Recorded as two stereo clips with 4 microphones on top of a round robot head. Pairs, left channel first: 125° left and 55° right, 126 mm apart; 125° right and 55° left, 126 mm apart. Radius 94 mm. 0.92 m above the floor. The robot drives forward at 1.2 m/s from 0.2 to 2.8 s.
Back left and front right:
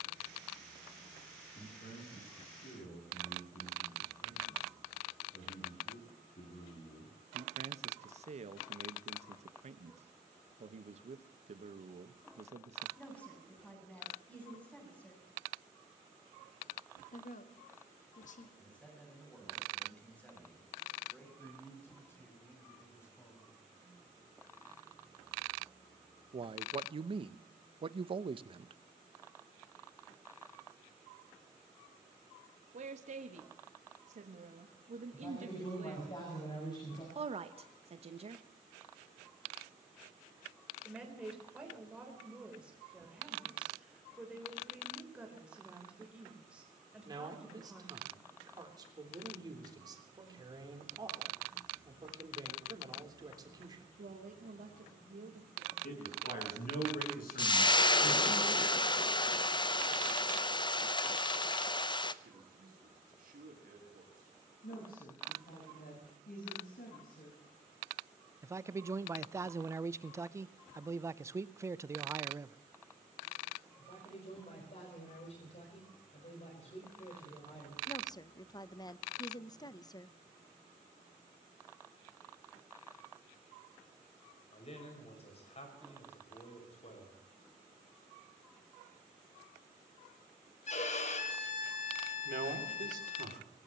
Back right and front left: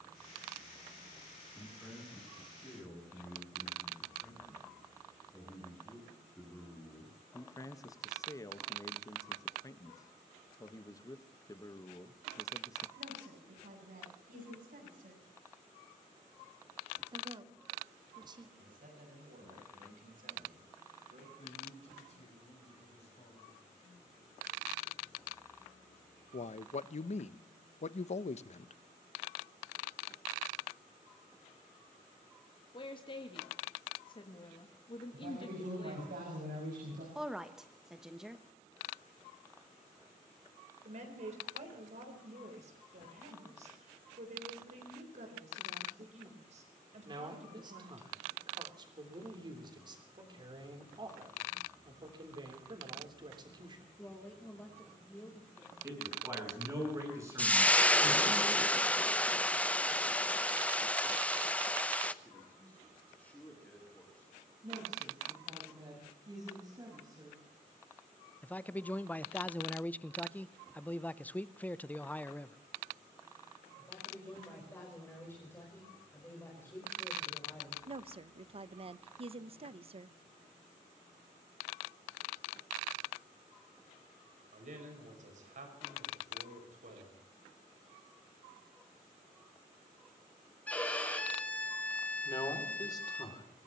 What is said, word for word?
Il fallait se fixer euh, dans le continuum acquaintance dans une entour de Beruo. And Francis de Sales made his acquaintance, so he was with de Beruo. Was that the same? No, sir, because that is in the study, sir. I know, but she... Is that an order of nineteen seventy? Great. They moved to his father. Why, what you mean, what you've always meant. Where's Davy? Said Marilla, with an indifferent glare. All right, said Ginger. The men made quite a lot of noise with their hammers, for they were putting new gutters around the views. Now all this time, carts were little used except for carrying offal and for conveying criminals to execution. It requires no great discernment. If I could be joined by a thousand when I reach Kentucky, I believe I could sweep clear to the Ohio River. If I could be joined by a thousand when I reach Kentucky, I believe I could sweep clear to the Ohio River. No, sir, replied the man. He is in the study, sir. Olenin was as happy as a boy of twelve. Now at this time,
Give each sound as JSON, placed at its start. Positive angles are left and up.
{"t": 1.6, "sound": "a man speaking", "azimuth_deg": 150, "distance_m": 9.0}
{"t": 7.3, "sound": "a man speaking", "azimuth_deg": -65, "distance_m": 1.3}
{"t": 13.0, "sound": "a woman speaking", "azimuth_deg": 45, "distance_m": 8.5}
{"t": 17.1, "sound": "a woman speaking", "azimuth_deg": 115, "distance_m": 1.7}
{"t": 18.6, "sound": "a man speaking", "azimuth_deg": 45, "distance_m": 7.5}
{"t": 21.4, "sound": "a man speaking", "azimuth_deg": -165, "distance_m": 6.5}
{"t": 26.3, "sound": "a man speaking", "azimuth_deg": -100, "distance_m": 0.7}
{"t": 32.7, "sound": "a woman speaking", "azimuth_deg": -75, "distance_m": 1.4}
{"t": 35.1, "sound": "a man speaking", "azimuth_deg": 65, "distance_m": 6.0}
{"t": 37.1, "sound": "a woman speaking", "azimuth_deg": -25, "distance_m": 0.9}
{"t": 40.8, "sound": "a woman speaking", "azimuth_deg": 25, "distance_m": 3.5}
{"t": 47.0, "sound": "a man speaking", "azimuth_deg": 5, "distance_m": 3.5}
{"t": 54.0, "sound": "a woman speaking", "azimuth_deg": -50, "distance_m": 3.0}
{"t": 55.8, "sound": "a man speaking", "azimuth_deg": 125, "distance_m": 10.0}
{"t": 57.4, "sound": "frying", "azimuth_deg": 160, "distance_m": 0.9}
{"t": 62.2, "sound": "a man speaking", "azimuth_deg": -45, "distance_m": 5.5}
{"t": 64.6, "sound": "a woman speaking", "azimuth_deg": 120, "distance_m": 5.0}
{"t": 68.4, "sound": "a man speaking", "azimuth_deg": -65, "distance_m": 0.6}
{"t": 73.8, "sound": "a man speaking", "azimuth_deg": 165, "distance_m": 4.5}
{"t": 77.9, "sound": "a woman speaking", "azimuth_deg": 75, "distance_m": 0.8}
{"t": 84.5, "sound": "a man speaking", "azimuth_deg": 80, "distance_m": 6.0}
{"t": 90.7, "sound": "a violin", "azimuth_deg": 160, "distance_m": 1.9}
{"t": 92.2, "sound": "a man speaking", "azimuth_deg": -65, "distance_m": 3.0}